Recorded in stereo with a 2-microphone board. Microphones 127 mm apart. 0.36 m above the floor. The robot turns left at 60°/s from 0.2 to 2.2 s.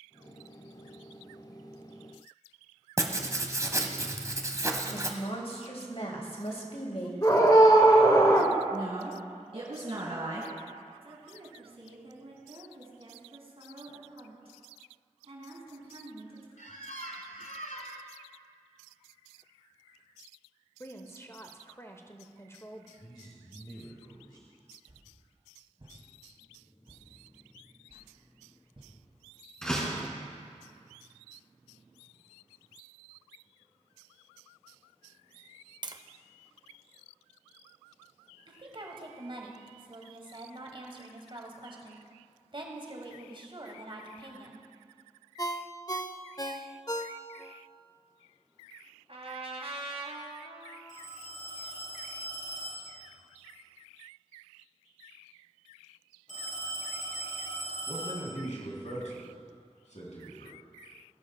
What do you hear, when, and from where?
3.0 s writing: 25° right (ahead or behind), 0.9 m
4.9 s a woman speaking: 50° left (ahead or behind), 2 m
7.2 s a scream: 30° left (ahead or behind), 1.2 m
8.7 s a woman speaking: 45° right (ahead or behind), 4 m
11.0 s a woman speaking: 50° right (ahead or behind), 3 m
16.6 s a squeak: 75° left (ahead or behind), 1.4 m
20.8 s a woman speaking: 20° left (ahead or behind), 0.8 m
23.0 s a man speaking: 35° left (ahead or behind), 1.5 m
24.9 s a whoosh: 45° right (ahead or behind), 2.5 m
29.6 s a door slam: 5° left (ahead or behind), 2.5 m
35.8 s tapping: 35° right (ahead or behind), 0.5 m
38.5 s a woman speaking: 40° right (ahead or behind), 1.7 m
45.4 s a ringtone: 30° left (ahead or behind), 0.6 m
49.1 s a trumpet: 50° right (ahead or behind), 1.7 m
50.9 s a phone ringing: 80° left, 4.5 m
57.9 s a man speaking: 65° left (ahead or behind), 3.5 m